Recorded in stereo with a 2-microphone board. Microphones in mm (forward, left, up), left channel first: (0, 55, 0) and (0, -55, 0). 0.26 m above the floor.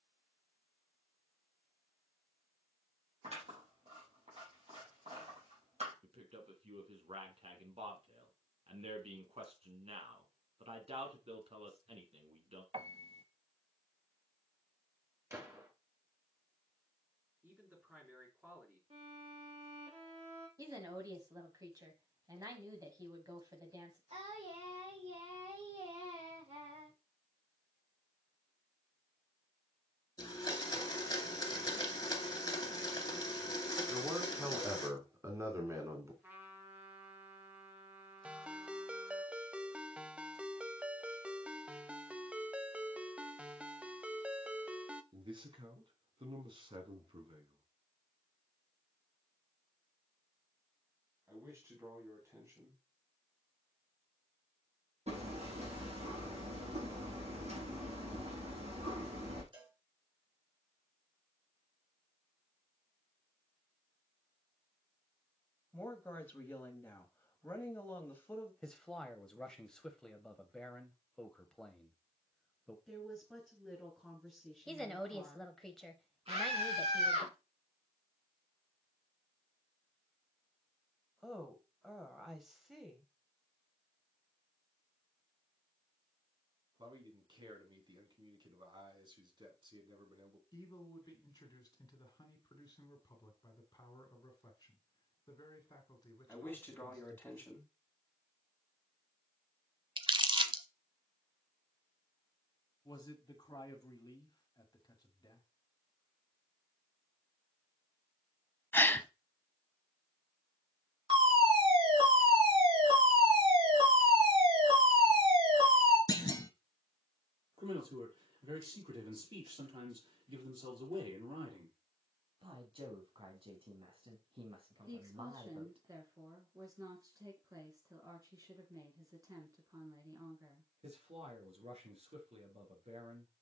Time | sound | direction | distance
3.2 | scissors | 75° right (ahead or behind) | 6.5 m
6.0 | a man speaking | 65° right (ahead or behind) | 2.5 m
12.7 | a piano | 60° right (ahead or behind) | 0.6 m
15.3 | a gunshot | 25° right (ahead or behind) | 2.5 m
17.4 | a man speaking | 15° right (ahead or behind) | 3.5 m
18.9 | a violin | 60° right (ahead or behind) | 2.5 m
20.6 | a woman speaking | 30° right (ahead or behind) | 1.8 m
24.1 | singing | 80° right | 5 m
30.2 | a blender | 35° left (ahead or behind) | 2.5 m
33.9 | a man speaking | 25° right (ahead or behind) | 3 m
36.2 | a trumpet | 20° right (ahead or behind) | 2 m
38.2 | a ringtone | 10° right (ahead or behind) | 0.6 m
45.1 | a man speaking | 50° right (ahead or behind) | 2.5 m
51.3 | a man speaking | 25° right (ahead or behind) | 2.5 m
55.1 | hammering | 80° right | 6 m
59.5 | a cowbell | 50° right (ahead or behind) | 3 m
65.7 | a woman speaking | 20° left (ahead or behind) | 1.5 m
68.6 | a man speaking | 5° left (ahead or behind) | 1.0 m
72.9 | a woman speaking | centre (ahead or behind) | 3 m
74.7 | a woman speaking | 5° left (ahead or behind) | 1.0 m
76.3 | a scream | 65° right (ahead or behind) | 3.5 m
81.2 | a woman speaking | centre (ahead or behind) | 1.3 m
86.8 | a man speaking | 45° right (ahead or behind) | 2.5 m
90.5 | a man speaking | 40° left (ahead or behind) | 2.5 m
96.3 | a man speaking | 20° left (ahead or behind) | 2.5 m
100.0 | crumpling | 50° right (ahead or behind) | 0.8 m
102.8 | a man speaking | 40° left (ahead or behind) | 1.8 m
108.7 | a gasp | 20° left (ahead or behind) | 0.7 m
111.1 | a fire alarm | 55° right (ahead or behind) | 4.5 m
116.1 | a clunk | 35° left (ahead or behind) | 0.6 m
117.6 | a man speaking | 50° right (ahead or behind) | 5 m
122.4 | a man speaking | 55° right (ahead or behind) | 2 m
124.9 | a woman speaking | 35° right (ahead or behind) | 3 m
130.8 | a man speaking | 70° right (ahead or behind) | 3.5 m